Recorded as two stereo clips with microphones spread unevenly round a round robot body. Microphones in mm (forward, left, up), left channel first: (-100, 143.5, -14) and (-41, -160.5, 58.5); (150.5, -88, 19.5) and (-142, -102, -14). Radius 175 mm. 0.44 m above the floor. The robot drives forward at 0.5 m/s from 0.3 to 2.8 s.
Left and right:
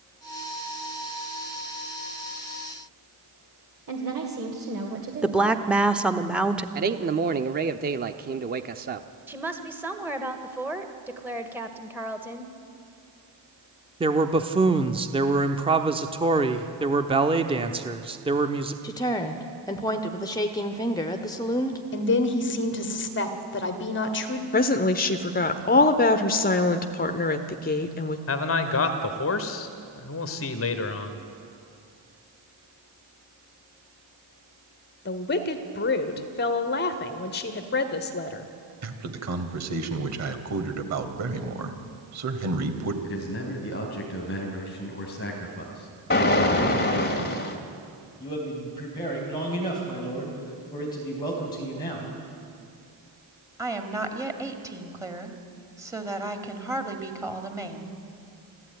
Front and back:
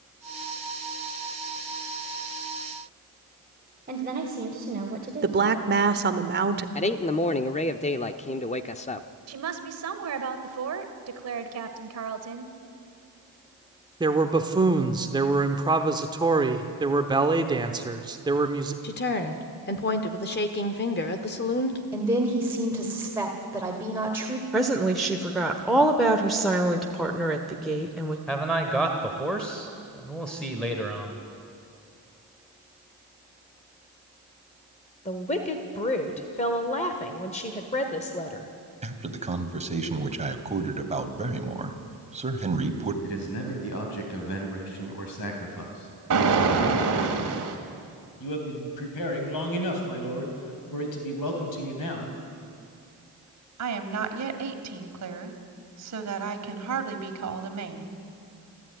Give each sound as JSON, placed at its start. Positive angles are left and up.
{"t": 3.9, "sound": "a woman speaking", "azimuth_deg": -125, "distance_m": 2.0}
{"t": 5.2, "sound": "a woman speaking", "azimuth_deg": 180, "distance_m": 1.1}
{"t": 6.8, "sound": "a man speaking", "azimuth_deg": -35, "distance_m": 0.7}
{"t": 9.3, "sound": "a woman speaking", "azimuth_deg": -170, "distance_m": 1.7}
{"t": 14.0, "sound": "a man speaking", "azimuth_deg": -160, "distance_m": 1.0}
{"t": 18.8, "sound": "a woman speaking", "azimuth_deg": 50, "distance_m": 0.9}
{"t": 21.9, "sound": "a woman speaking", "azimuth_deg": 105, "distance_m": 1.8}
{"t": 24.5, "sound": "a woman speaking", "azimuth_deg": 100, "distance_m": 0.9}
{"t": 28.3, "sound": "a man speaking", "azimuth_deg": 95, "distance_m": 1.4}
{"t": 35.0, "sound": "a woman speaking", "azimuth_deg": 75, "distance_m": 1.2}
{"t": 38.8, "sound": "a man speaking", "azimuth_deg": -115, "distance_m": 2.0}
{"t": 43.0, "sound": "a man speaking", "azimuth_deg": 50, "distance_m": 3.5}
{"t": 46.1, "sound": "an explosion", "azimuth_deg": 150, "distance_m": 1.9}
{"t": 48.2, "sound": "a man speaking", "azimuth_deg": 30, "distance_m": 3.5}
{"t": 53.6, "sound": "a woman speaking", "azimuth_deg": -165, "distance_m": 2.0}